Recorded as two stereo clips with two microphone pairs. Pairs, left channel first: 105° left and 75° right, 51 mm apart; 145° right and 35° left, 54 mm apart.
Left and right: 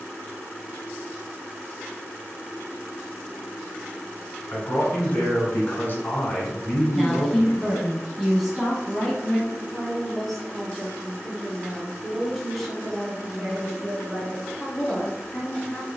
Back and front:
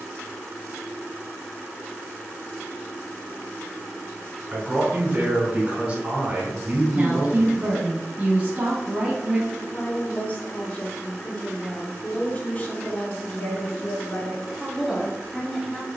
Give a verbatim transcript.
I brought you there because I leave you Now, Keith lonely. Burton, you stop right there. Playing most abject and thinking, um, the only true Shangri-La is in Very good, but it's how little, it's ten and a half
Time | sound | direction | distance
4.5 | a man speaking | 80° left | 1.8 m
6.9 | a woman speaking | 20° left | 1.3 m
9.5 | a woman speaking | 165° right | 1.3 m
13.2 | a woman speaking | 160° right | 2 m
14.5 | a woman speaking | 105° left | 1.2 m